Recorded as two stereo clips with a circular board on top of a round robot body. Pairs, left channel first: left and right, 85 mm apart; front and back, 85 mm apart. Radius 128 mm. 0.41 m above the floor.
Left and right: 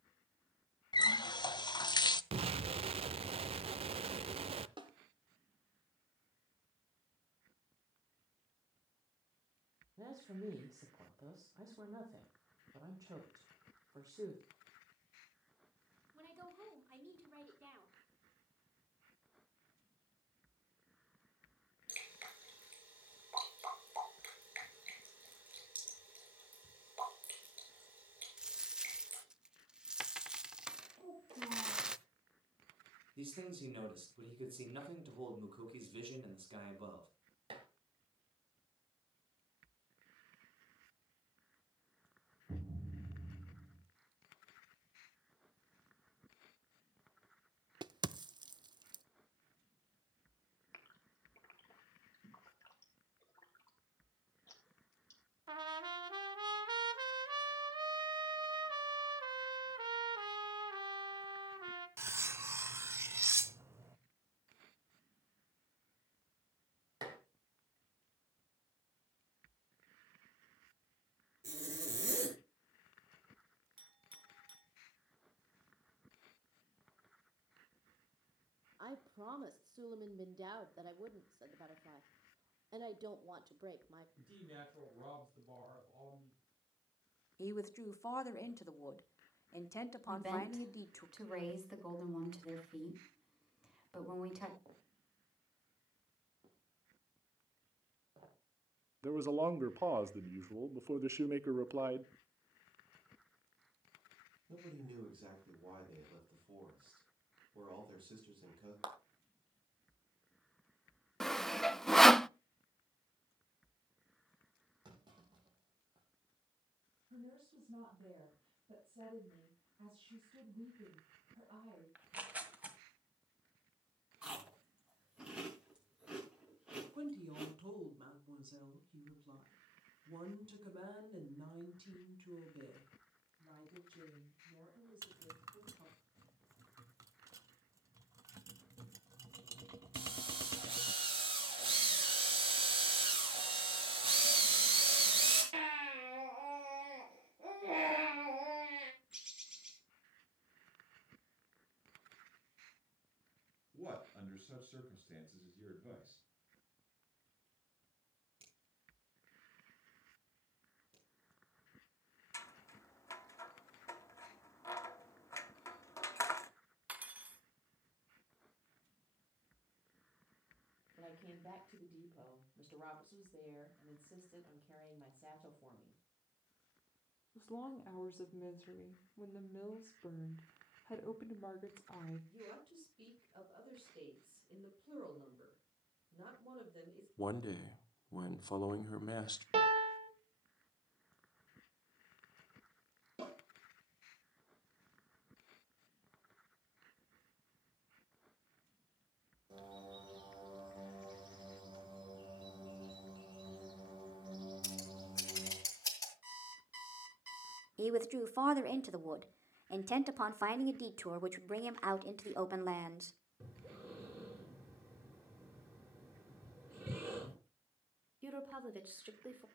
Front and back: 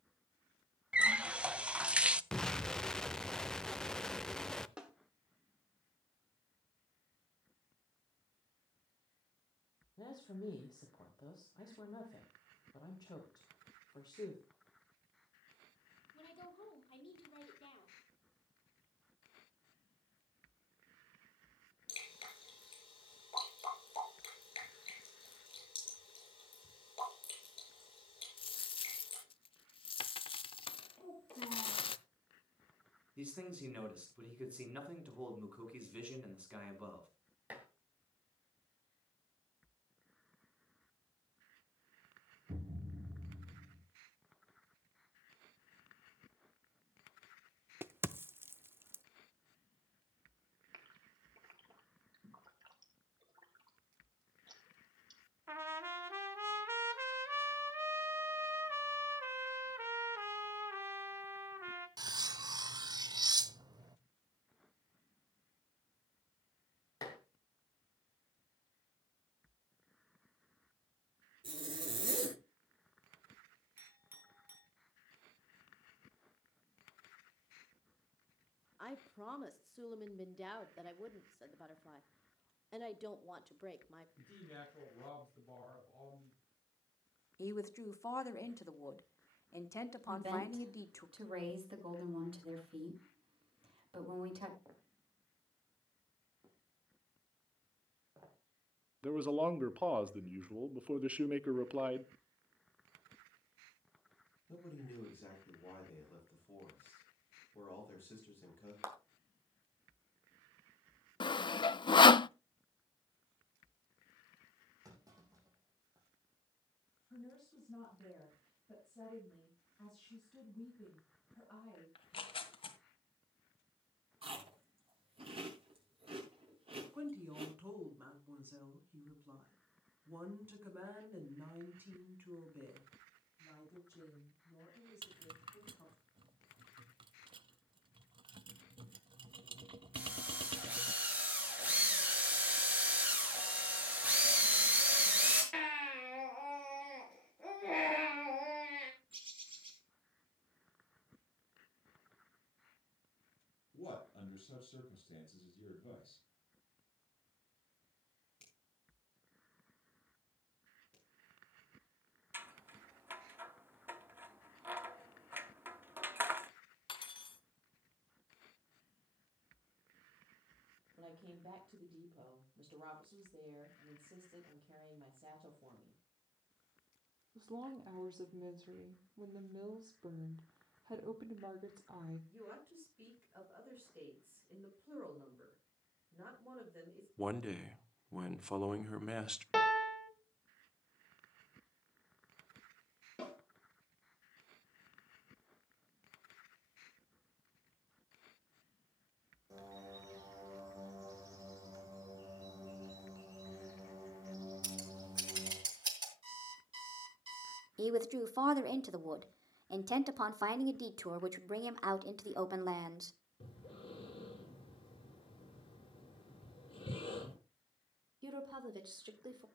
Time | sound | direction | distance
0.9 | a running tap | 105° left | 0.8 m
2.3 | an explosion | 85° right | 0.5 m
4.8 | a snare drum | 100° right | 1.8 m
10.0 | a woman speaking | 40° right | 2.5 m
16.1 | a woman speaking | 25° right | 5 m
21.9 | dripping | 20° right | 8.5 m
28.4 | a dropped coin | 10° right | 0.7 m
31.0 | a child speaking | 75° right | 9 m
33.2 | a man speaking | 105° right | 5 m
37.5 | dishes clattering | 105° right | 2.5 m
42.5 | a thud | 150° right | 2.5 m
47.8 | a crack | 115° right | 0.6 m
50.7 | a gasp | 145° left | 3 m
55.5 | a trumpet | 120° right | 1.6 m
62.0 | cutlery clinking | 150° right | 0.6 m
67.0 | dishes clattering | 50° right | 3.5 m
71.4 | a zipper | 145° right | 6 m
73.8 | a clink | 110° right | 4 m
78.8 | a woman speaking | 90° right | 1.1 m
84.2 | a woman speaking | 70° right | 8 m
87.4 | a woman speaking | 45° left | 1.5 m
90.1 | a woman speaking | 175° right | 6 m
94.7 | footsteps | 120° right | 3 m
99.0 | a man speaking | 115° right | 0.9 m
104.5 | a man speaking | 65° right | 10 m
108.8 | a clap | 120° right | 2 m
111.2 | sawing | 5° left | 0.5 m
114.8 | a clunk | 130° right | 5 m
117.1 | a woman speaking | 80° right | 8 m
122.0 | tearing paper | 15° right | 2.0 m
124.2 | chewing | 170° right | 5.5 m
126.9 | a woman speaking | 110° right | 6 m
133.4 | a woman speaking | 60° right | 8 m
135.0 | a rattle | 150° right | 0.5 m
139.9 | a drill | 105° right | 4.5 m
145.5 | a baby crying | 80° right | 5.5 m
149.1 | a bird | 170° right | 3 m
153.7 | a man speaking | 20° right | 8 m
158.4 | a finger snap | 80° right | 8 m
162.3 | scissors | 125° left | 1.0 m
166.9 | cutlery clinking | 20° right | 1.1 m
171.0 | a woman speaking | 165° right | 3 m
177.3 | a woman speaking | 155° left | 1.3 m
182.3 | a woman speaking | 110° right | 5 m
187.2 | a man speaking | 100° left | 1.2 m
189.5 | a piano | 90° right | 1.0 m
193.2 | a snare drum | 80° right | 7.5 m
199.5 | a bird | 125° right | 3 m
204.6 | scissors | 140° left | 3.5 m
206.2 | an alarm clock | 165° right | 5 m
207.8 | a woman speaking | 145° right | 1.2 m
213.4 | breathing | 25° right | 6 m
218.2 | a woman speaking | 160° right | 2.0 m